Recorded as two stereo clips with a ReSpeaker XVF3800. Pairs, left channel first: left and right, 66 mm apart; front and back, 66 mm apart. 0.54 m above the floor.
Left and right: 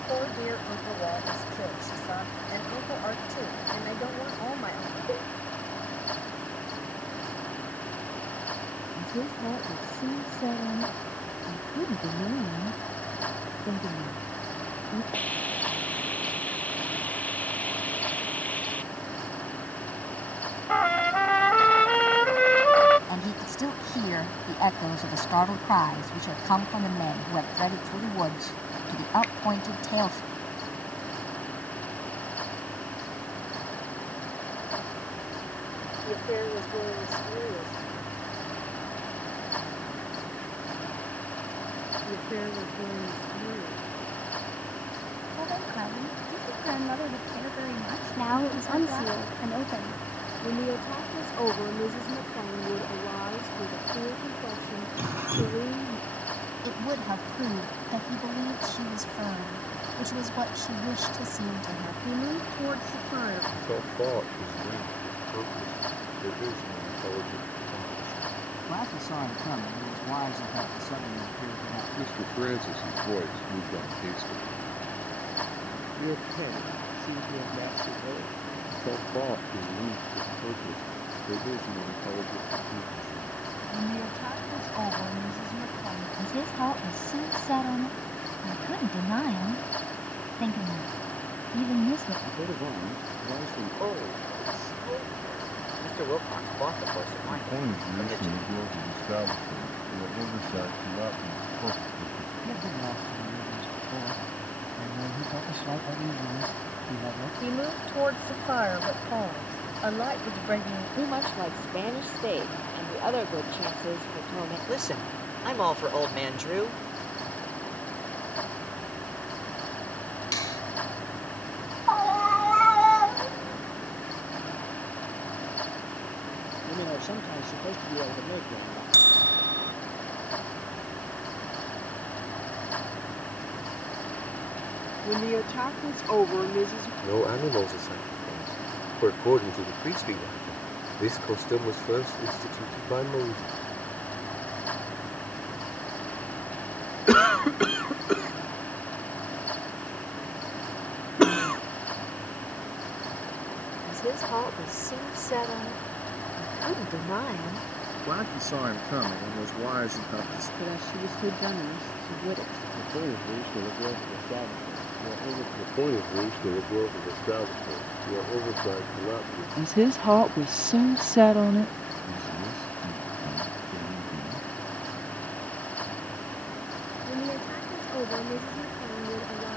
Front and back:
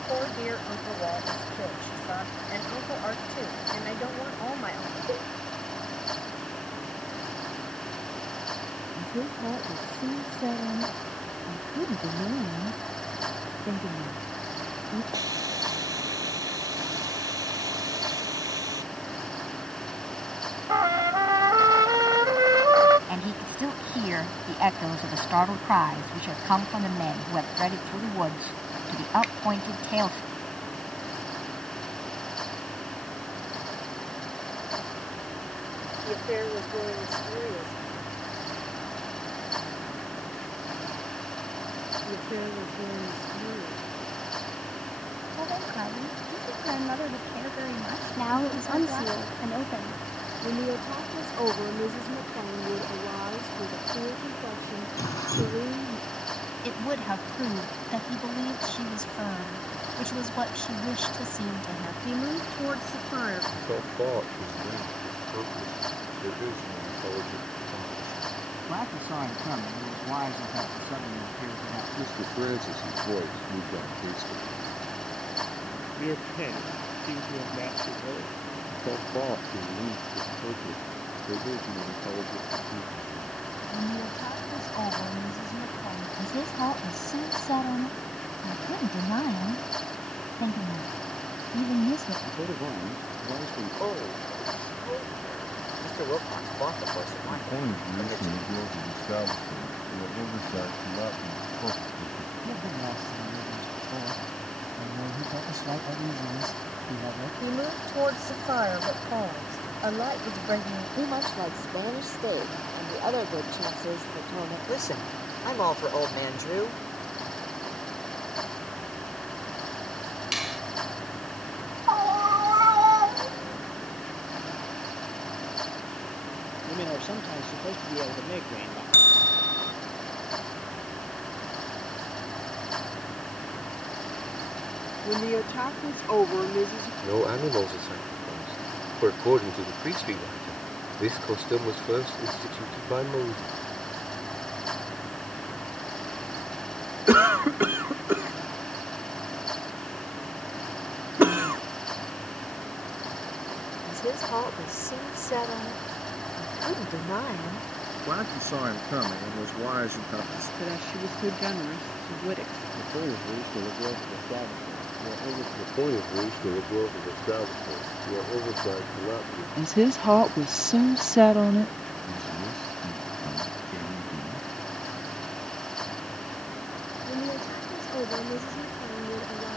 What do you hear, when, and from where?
0.1 s a woman speaking: 70° left
5.1 s a cowbell: 160° left
9.0 s a woman speaking: 110° left
15.1 s a hiss: 160° left
20.7 s a trumpet: 160° left
23.1 s a woman speaking: 110° left
29.2 s a finger snap: 120° left
36.0 s a woman speaking: 95° left
42.0 s a woman speaking: 155° left
45.4 s a woman speaking: 130° right
48.2 s a woman speaking: 55° left
50.4 s a woman speaking: 140° left
55.0 s dripping: 35° right
56.6 s a woman speaking: 75° right
62.0 s a woman speaking: 90° right
63.5 s a man speaking: 140° left
68.7 s a man speaking: 115° left
72.0 s a man speaking: 165° left
76.0 s a man speaking: 65° right
78.7 s a man speaking: 60° left
83.7 s a woman speaking: 15° right
86.2 s a woman speaking: 20° left
92.2 s a man speaking: 120° right
93.8 s a man speaking: 65° right
95.8 s a man speaking: 30° left
97.3 s a man speaking: 35° right
102.4 s a man speaking: 155° right
107.4 s a woman speaking: 155° right
111.0 s a woman speaking: 155° right
114.7 s a man speaking: 10° right
120.3 s a finger snap: 95° left
121.9 s a scream: 170° left
126.7 s a man speaking: 75° left
128.9 s a bell: 55° right
135.0 s a woman speaking: 40° left
137.0 s a man speaking: 115° left
147.1 s a cough: 155° left
153.8 s a woman speaking: 45° left
158.1 s a man speaking: 130° right
160.6 s a woman speaking: 100° right
162.8 s a man speaking: 145° right
165.6 s a man speaking: 35° left
169.6 s a woman speaking: 120° right
172.0 s a man speaking: 80° right
177.1 s a woman speaking: 30° left